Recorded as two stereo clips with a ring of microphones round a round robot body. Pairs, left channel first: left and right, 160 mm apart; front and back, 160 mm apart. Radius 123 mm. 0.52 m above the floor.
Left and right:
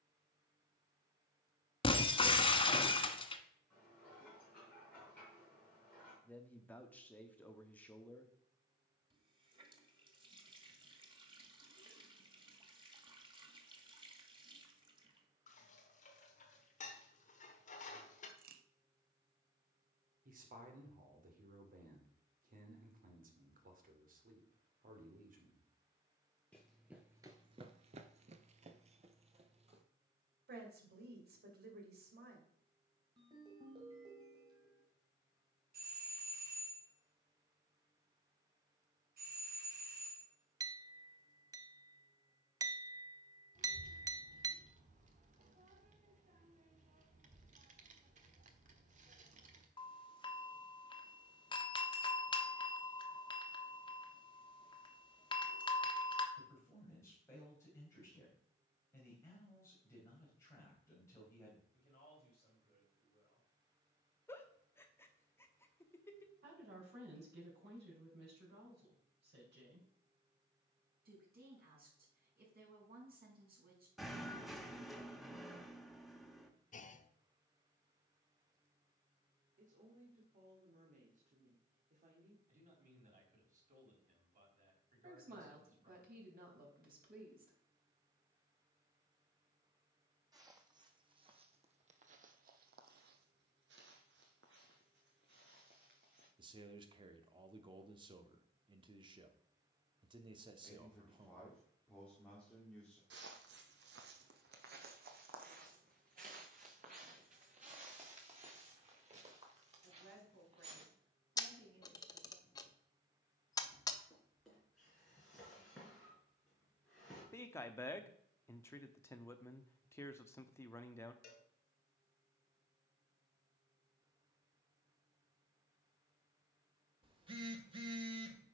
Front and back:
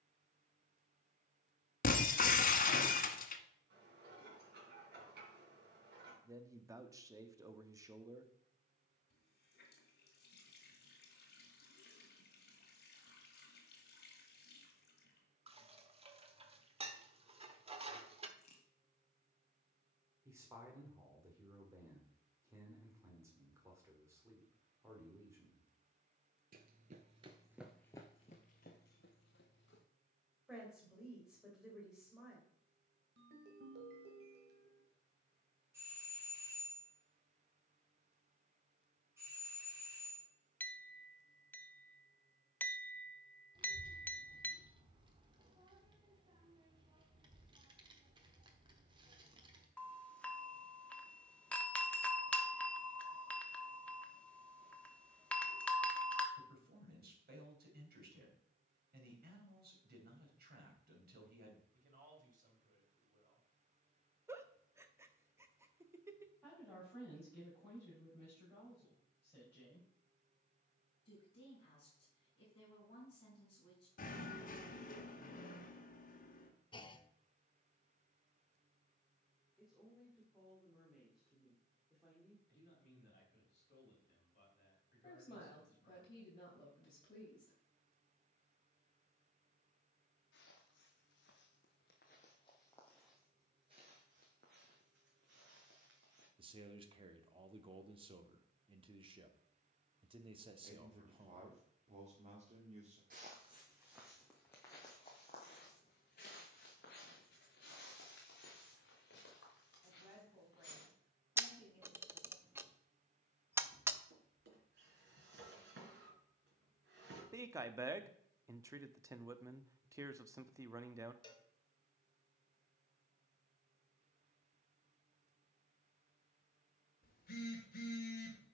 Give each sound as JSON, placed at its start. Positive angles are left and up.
{"t": 1.8, "sound": "breaking glass", "azimuth_deg": 30, "distance_m": 1.0}
{"t": 3.7, "sound": "dishes clattering", "azimuth_deg": 175, "distance_m": 4.0}
{"t": 6.2, "sound": "a man speaking", "azimuth_deg": 155, "distance_m": 1.0}
{"t": 9.1, "sound": "a running tap", "azimuth_deg": -30, "distance_m": 1.8}
{"t": 15.5, "sound": "dishes clattering", "azimuth_deg": 130, "distance_m": 1.2}
{"t": 18.4, "sound": "a crack", "azimuth_deg": -60, "distance_m": 0.8}
{"t": 20.2, "sound": "a man speaking", "azimuth_deg": -105, "distance_m": 2.0}
{"t": 26.5, "sound": "running footsteps", "azimuth_deg": 175, "distance_m": 0.7}
{"t": 30.5, "sound": "a woman speaking", "azimuth_deg": -95, "distance_m": 2.5}
{"t": 33.2, "sound": "a ringtone", "azimuth_deg": -160, "distance_m": 1.3}
{"t": 35.7, "sound": "a doorbell", "azimuth_deg": -105, "distance_m": 3.0}
{"t": 40.6, "sound": "a clink", "azimuth_deg": -60, "distance_m": 0.5}
{"t": 43.5, "sound": "a child speaking", "azimuth_deg": -120, "distance_m": 1.4}
{"t": 49.8, "sound": "a doorbell", "azimuth_deg": 75, "distance_m": 1.2}
{"t": 56.4, "sound": "a man speaking", "azimuth_deg": 165, "distance_m": 3.0}
{"t": 61.7, "sound": "a man speaking", "azimuth_deg": 150, "distance_m": 4.0}
{"t": 64.3, "sound": "a giggle", "azimuth_deg": 135, "distance_m": 1.0}
{"t": 66.4, "sound": "a woman speaking", "azimuth_deg": -95, "distance_m": 5.0}
{"t": 71.0, "sound": "a woman speaking", "azimuth_deg": -65, "distance_m": 4.0}
{"t": 74.0, "sound": "knocking", "azimuth_deg": 0, "distance_m": 1.4}
{"t": 76.7, "sound": "a clunk", "azimuth_deg": 60, "distance_m": 0.8}
{"t": 79.6, "sound": "a woman speaking", "azimuth_deg": -90, "distance_m": 1.9}
{"t": 82.5, "sound": "a man speaking", "azimuth_deg": -50, "distance_m": 4.5}
{"t": 85.0, "sound": "a woman speaking", "azimuth_deg": -65, "distance_m": 4.0}
{"t": 90.3, "sound": "footsteps", "azimuth_deg": -20, "distance_m": 1.6}
{"t": 96.4, "sound": "a man speaking", "azimuth_deg": -140, "distance_m": 0.9}
{"t": 100.6, "sound": "a man speaking", "azimuth_deg": 170, "distance_m": 1.7}
{"t": 103.1, "sound": "footsteps", "azimuth_deg": -125, "distance_m": 1.1}
{"t": 109.8, "sound": "a woman speaking", "azimuth_deg": -100, "distance_m": 4.0}
{"t": 111.4, "sound": "a camera shutter", "azimuth_deg": 120, "distance_m": 0.7}
{"t": 114.1, "sound": "a drawer", "azimuth_deg": 180, "distance_m": 2.5}
{"t": 117.3, "sound": "a man speaking", "azimuth_deg": 135, "distance_m": 0.7}
{"t": 121.2, "sound": "a cowbell", "azimuth_deg": 65, "distance_m": 1.0}
{"t": 127.0, "sound": "a phone buzzing", "azimuth_deg": -35, "distance_m": 1.6}